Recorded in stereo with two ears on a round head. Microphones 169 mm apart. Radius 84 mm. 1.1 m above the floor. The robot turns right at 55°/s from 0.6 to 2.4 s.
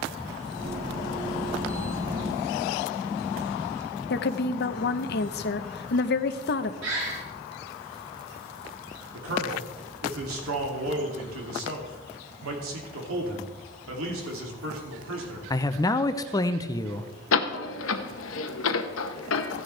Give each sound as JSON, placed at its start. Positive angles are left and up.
{"t": 4.1, "sound": "a woman speaking", "side_deg": 60, "distance_m": 0.7}
{"t": 6.8, "sound": "a bird", "side_deg": -80, "distance_m": 5.5}
{"t": 9.1, "sound": "a man speaking", "side_deg": -80, "distance_m": 2.5}
{"t": 15.5, "sound": "a man speaking", "side_deg": 20, "distance_m": 0.6}
{"t": 17.3, "sound": "a door slam", "side_deg": 80, "distance_m": 0.8}